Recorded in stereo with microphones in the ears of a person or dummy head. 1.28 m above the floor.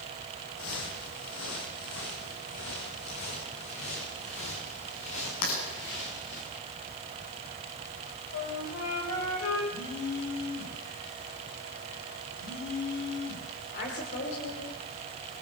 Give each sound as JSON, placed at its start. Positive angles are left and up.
{"t": 0.6, "sound": "footsteps", "side_deg": 75, "distance_m": 5.0}
{"t": 5.4, "sound": "writing", "side_deg": 85, "distance_m": 9.5}
{"t": 8.3, "sound": "a flute", "side_deg": 75, "distance_m": 8.0}
{"t": 9.7, "sound": "a phone buzzing", "side_deg": 70, "distance_m": 4.5}
{"t": 13.7, "sound": "a woman speaking", "side_deg": 60, "distance_m": 5.0}